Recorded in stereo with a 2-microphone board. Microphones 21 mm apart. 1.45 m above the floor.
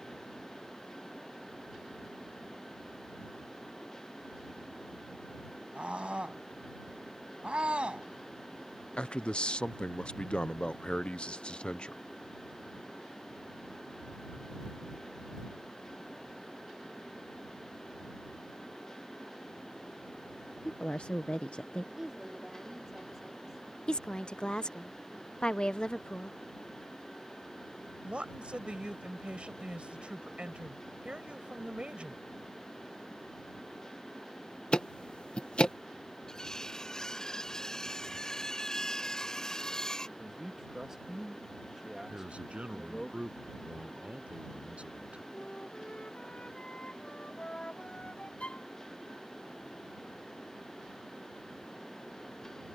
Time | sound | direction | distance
5.8 | a scream | 60° right (ahead or behind) | ?
9.0 | a man speaking | 55° left (ahead or behind) | ?
20.6 | a woman speaking | 80° left | ?
21.9 | a woman speaking | 30° right (ahead or behind) | ?
23.9 | a woman speaking | 40° left (ahead or behind) | ?
28.0 | a woman speaking | 65° right (ahead or behind) | ?
34.7 | ticking | 50° left (ahead or behind) | ?
36.3 | cutlery clinking | 25° left (ahead or behind) | ?
40.2 | a man speaking | 20° right (ahead or behind) | ?
42.1 | a man speaking | 75° right (ahead or behind) | ?
45.3 | a flute | 55° left (ahead or behind) | ?
48.4 | a violin | 70° left (ahead or behind) | ?